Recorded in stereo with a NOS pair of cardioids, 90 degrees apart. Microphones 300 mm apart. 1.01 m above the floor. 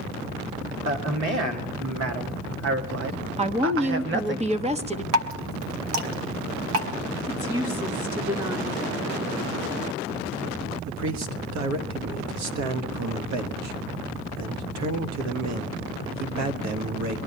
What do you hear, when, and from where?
0.8 s a man speaking: 65° right, 3 m; by 4.4 s 40° right, 1.4 m
3.4 s a woman speaking: 20° right, 1.2 m
5.1 s dripping: 65° right, 1.6 m
7.3 s a woman speaking: 15° right, 2.5 m
10.8 s a man speaking: 65° right, 1.5 m